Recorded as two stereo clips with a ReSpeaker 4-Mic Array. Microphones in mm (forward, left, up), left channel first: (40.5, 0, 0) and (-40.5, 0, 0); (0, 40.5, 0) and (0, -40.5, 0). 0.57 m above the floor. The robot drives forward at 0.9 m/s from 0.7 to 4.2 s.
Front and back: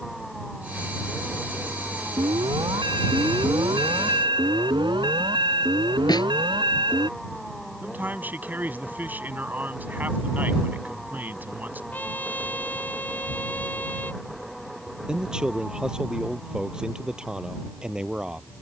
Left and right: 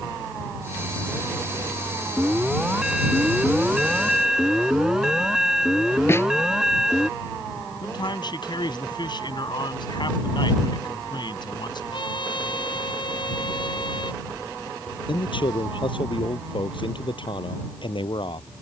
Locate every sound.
2.2 s an alarm: 170° right
6.1 s a snare drum: 30° left
7.8 s a man speaking: 110° left
11.9 s a trumpet: 70° left
15.1 s a man speaking: 100° left